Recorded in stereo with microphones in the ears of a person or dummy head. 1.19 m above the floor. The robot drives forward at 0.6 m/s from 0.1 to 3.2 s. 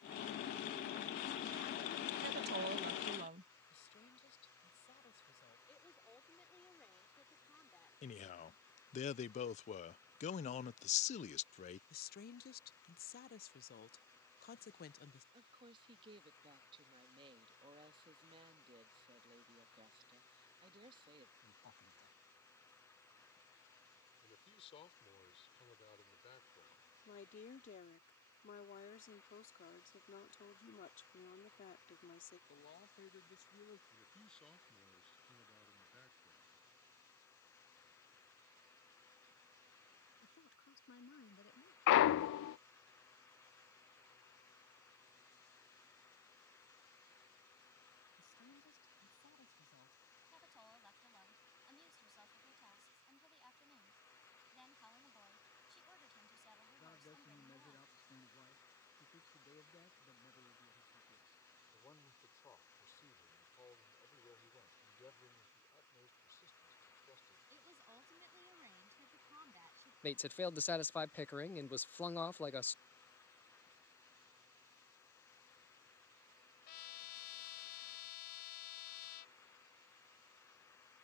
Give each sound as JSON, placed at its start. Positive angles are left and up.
{"t": 2.2, "sound": "a woman speaking", "side_deg": -55}
{"t": 3.7, "sound": "a woman speaking", "side_deg": 35}
{"t": 5.7, "sound": "a woman speaking", "side_deg": 5}
{"t": 8.0, "sound": "a man speaking", "side_deg": 35}
{"t": 11.9, "sound": "a woman speaking", "side_deg": 45}
{"t": 15.3, "sound": "a woman speaking", "side_deg": -30}
{"t": 21.4, "sound": "a man speaking", "side_deg": 65}
{"t": 24.2, "sound": "a man speaking", "side_deg": 35}
{"t": 27.1, "sound": "a woman speaking", "side_deg": 45}
{"t": 32.5, "sound": "a man speaking", "side_deg": 55}
{"t": 33.9, "sound": "a man speaking", "side_deg": 5}
{"t": 40.2, "sound": "a woman speaking", "side_deg": 60}
{"t": 41.9, "sound": "a clunk", "side_deg": 70}
{"t": 48.2, "sound": "a woman speaking", "side_deg": 85}
{"t": 50.3, "sound": "a woman speaking", "side_deg": 0}
{"t": 56.8, "sound": "a man speaking", "side_deg": 25}
{"t": 61.7, "sound": "a man speaking", "side_deg": 15}
{"t": 67.5, "sound": "a woman speaking", "side_deg": -15}
{"t": 70.0, "sound": "a man speaking", "side_deg": 10}
{"t": 76.7, "sound": "a trumpet", "side_deg": 55}